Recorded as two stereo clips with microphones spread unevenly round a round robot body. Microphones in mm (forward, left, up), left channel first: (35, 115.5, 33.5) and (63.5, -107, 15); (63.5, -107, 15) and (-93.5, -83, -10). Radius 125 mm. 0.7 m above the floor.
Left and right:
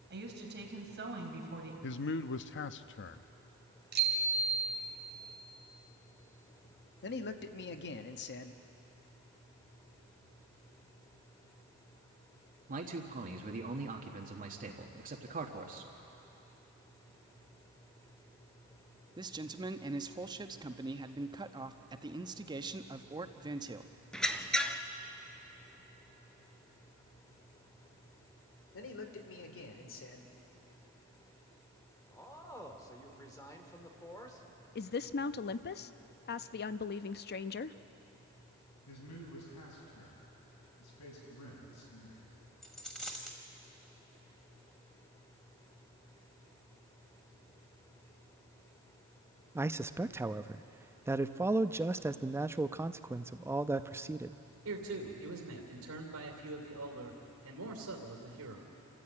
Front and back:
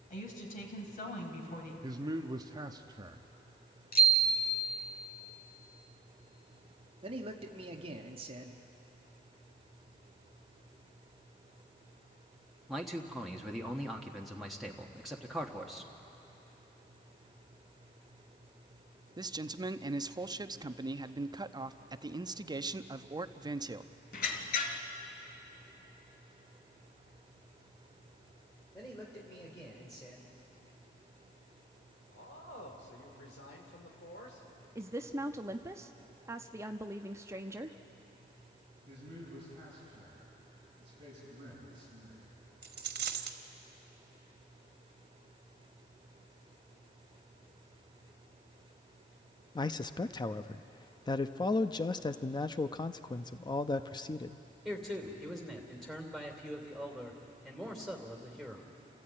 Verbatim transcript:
I used to take him sewing before the... His mood was taciturn. Then he looked at me again and said, My two ponies were the only occupants of my stable, except a cart horse. This gentleman and his whole ship's company had been cut off at the instigation of Ort Venthill. Then he looked at me again and said, Oh, so you've resigned from the force? Is this Mount Olympus? Asked the unbelieving stranger. His mood was taciturn. His face grim and sneering. I suspect, however, that it followed just as the natural consequence of all that preceded. Here, too, he was met and turned by a few of the older and more subtle of the Huron.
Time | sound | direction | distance
0.1 | a woman speaking | 40° right | 4 m
1.8 | a man speaking | 120° left | 0.7 m
3.9 | a bicycle bell | 40° right | 2.5 m
7.0 | a man speaking | 130° left | 1.0 m
12.7 | a man speaking | 110° right | 1.3 m
19.2 | a man speaking | 145° right | 0.7 m
24.1 | a squeak | 15° left | 1.3 m
28.7 | a man speaking | 70° left | 2.5 m
32.1 | a man speaking | 20° left | 3 m
34.8 | a woman speaking | 115° left | 0.6 m
38.9 | a man speaking | 100° left | 6 m
42.6 | a dropped coin | 175° right | 1.2 m
49.5 | a man speaking | 40° right | 0.5 m
54.6 | a man speaking | 100° right | 3 m